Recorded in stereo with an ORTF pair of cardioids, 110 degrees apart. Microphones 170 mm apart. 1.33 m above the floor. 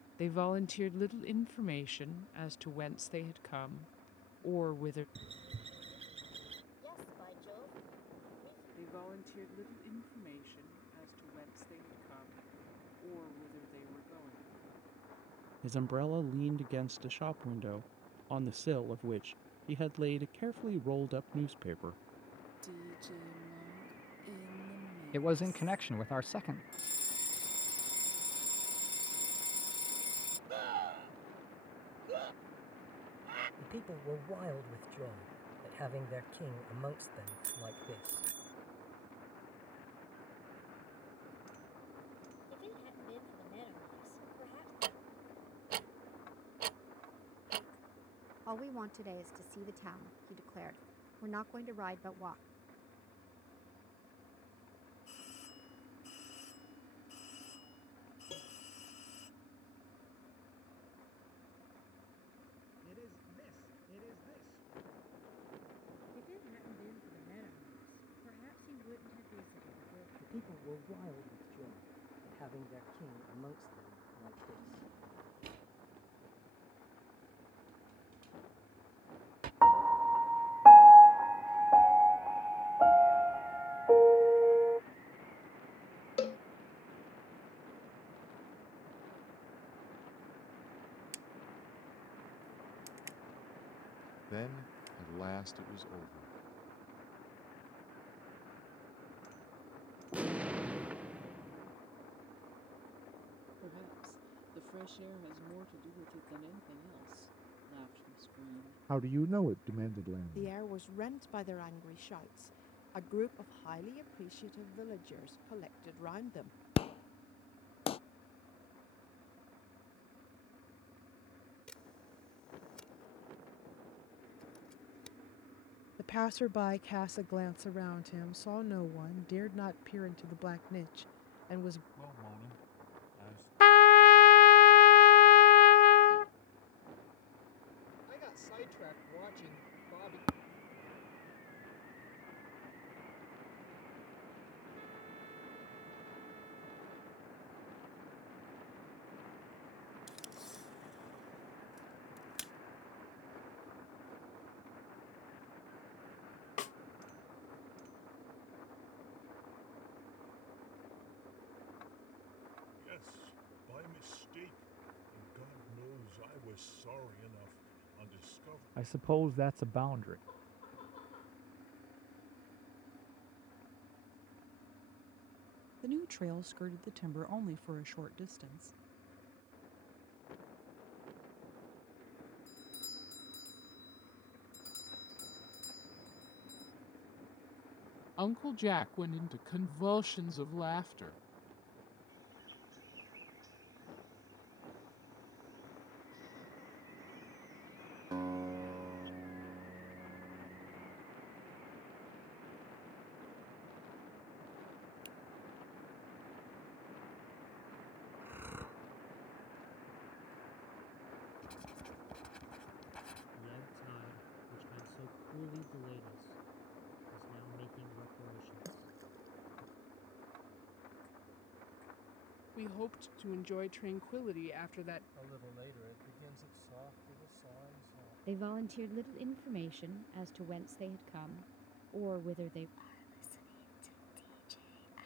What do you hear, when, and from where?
0.2 s a woman speaking: 50° left
5.2 s a bird: 35° right
6.8 s a woman speaking: 25° left
8.8 s a woman speaking: 15° left
15.6 s a woman speaking: 40° right
22.6 s a woman speaking: 25° right
25.1 s a man speaking: 10° left
26.7 s a fire alarm: 30° left
30.5 s a scream: 65° right
33.6 s a man speaking: 10° right
37.3 s a bicycle bell: 55° right
42.5 s a woman speaking: 35° left
44.8 s ticking: 60° right
48.5 s a woman speaking: 15° right
55.1 s a doorbell: 45° left
58.3 s a piano: 45° left
62.8 s a man speaking: straight ahead
66.2 s a woman speaking: 10° left
70.2 s a man speaking: 5° left
74.4 s a drawer: 60° right
79.6 s a piano: 10° right
86.2 s a cowbell: 35° left
91.1 s a crack: 20° right
94.3 s a man speaking: 25° left
100.1 s an explosion: 10° right
103.6 s a woman speaking: 35° right
108.9 s a man speaking: 15° right
110.3 s a woman speaking: 50° left
116.8 s an explosion: 35° left
121.7 s a camera shutter: 5° left
126.0 s a woman speaking: 65° left
132.0 s a man speaking: 15° left
133.6 s a trumpet: 55° left
138.1 s a woman speaking: 55° left
140.3 s tapping: 25° right
144.8 s a trumpet: 40° right
150.1 s tape being pulled: 5° right
156.6 s a snare drum: 45° left
162.8 s a man speaking: 55° right
168.8 s a man speaking: 55° right
170.3 s laughter: 40° left
175.8 s a woman speaking: 60° right
182.5 s a doorbell: 15° left
188.2 s a woman speaking: 25° left
192.1 s a bird: 20° right
198.1 s a guitar: 25° right
205.1 s a finger snap: 30° right
208.2 s breathing: 10° right
211.4 s writing: 5° left
213.4 s a man speaking: 40° left
218.7 s a splash: 20° right
222.6 s a woman speaking: 45° left
225.2 s a man speaking: 20° right
228.3 s a woman speaking: 40° right
232.8 s whispering: 60° left